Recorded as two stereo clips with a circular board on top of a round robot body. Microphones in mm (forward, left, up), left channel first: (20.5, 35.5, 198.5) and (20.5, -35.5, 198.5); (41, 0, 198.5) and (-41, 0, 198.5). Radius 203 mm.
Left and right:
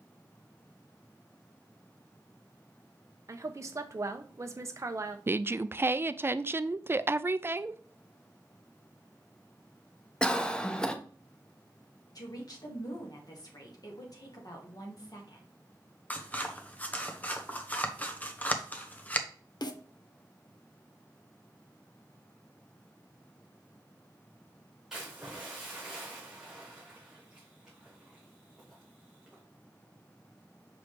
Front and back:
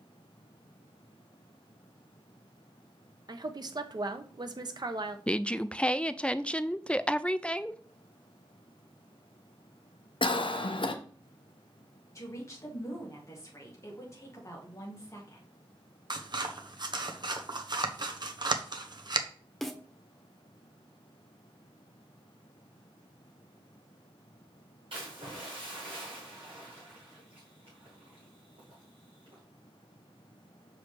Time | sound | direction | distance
3.3 | a woman speaking | 140° right | 0.8 m
5.3 | a woman speaking | 65° right | 0.6 m
10.2 | a cough | 10° left | 1.0 m
12.2 | a woman speaking | 55° left | 2 m
16.1 | scissors | 155° left | 1.2 m
19.6 | a snare drum | 85° left | 0.9 m
24.9 | a splash | 175° right | 1.0 m